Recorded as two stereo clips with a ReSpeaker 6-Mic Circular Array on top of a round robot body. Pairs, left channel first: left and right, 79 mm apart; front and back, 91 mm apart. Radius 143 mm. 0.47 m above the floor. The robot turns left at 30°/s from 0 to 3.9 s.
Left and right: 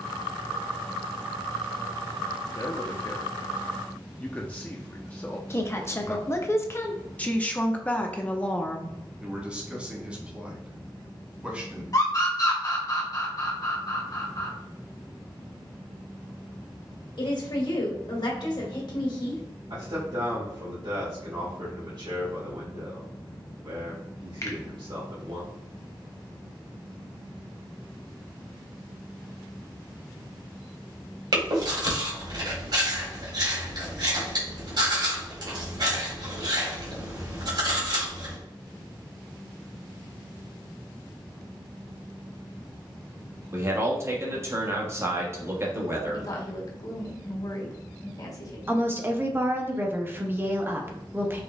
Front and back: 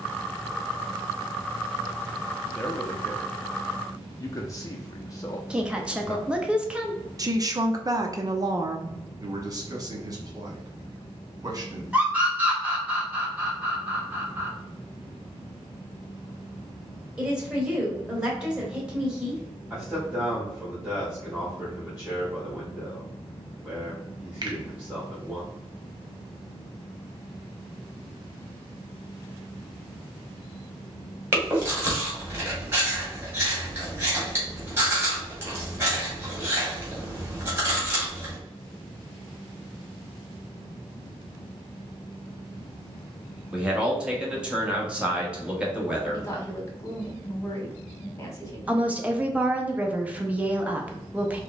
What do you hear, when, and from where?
2.5 s a man speaking: 70° left, 0.8 m; by 6.3 s 30° left, 0.8 m
5.5 s a woman speaking: 110° left, 1.0 m
7.2 s a woman speaking: 155° left, 0.9 m
9.2 s a man speaking: 160° right, 1.7 m
11.9 s a scream: 110° left, 2.0 m
17.2 s a woman speaking: 100° left, 1.9 m
19.7 s a man speaking: 105° right, 2 m
24.4 s a finger snap: 140° left, 1.2 m
31.3 s chewing: 115° right, 2.5 m
43.5 s a man speaking: 110° right, 1.5 m
46.1 s a woman speaking: 60° left, 1.8 m
48.7 s a woman speaking: 120° right, 1.0 m